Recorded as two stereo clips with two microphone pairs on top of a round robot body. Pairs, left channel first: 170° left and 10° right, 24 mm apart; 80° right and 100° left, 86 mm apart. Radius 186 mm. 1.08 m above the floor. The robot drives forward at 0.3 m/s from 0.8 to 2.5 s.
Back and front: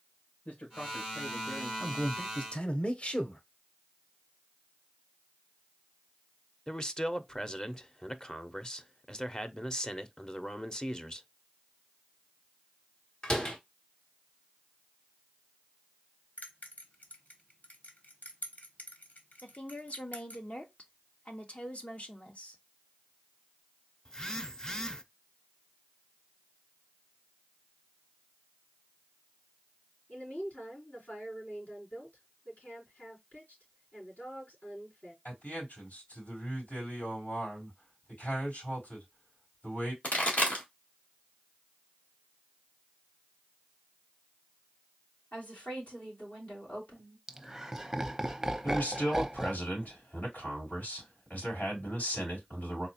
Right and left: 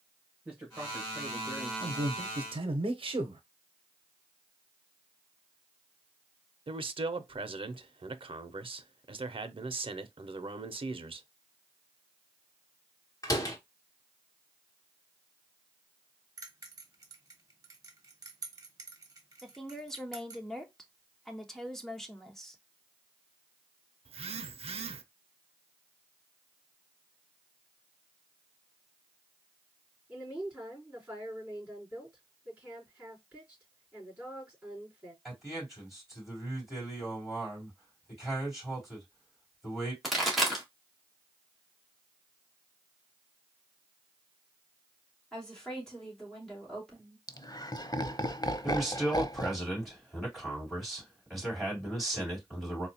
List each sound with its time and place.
0.5 s a man speaking: 175° left, 1.4 m
1.8 s a man speaking: 110° left, 0.7 m; by 3.4 s 125° left, 0.8 m
6.7 s a man speaking: 110° left, 0.7 m
13.2 s a door slam: 135° right, 1.1 m
16.4 s a bell: 155° left, 1.2 m
19.4 s a woman speaking: 160° right, 1.2 m
24.1 s a phone buzzing: 105° left, 0.6 m
30.1 s a woman speaking: 175° left, 3 m
35.2 s a man speaking: 175° right, 3.5 m
40.0 s a pop: 170° right, 2 m
45.3 s a woman speaking: 165° right, 2.5 m
47.3 s laughter: 80° right, 1.0 m
48.6 s a man speaking: 175° right, 3.5 m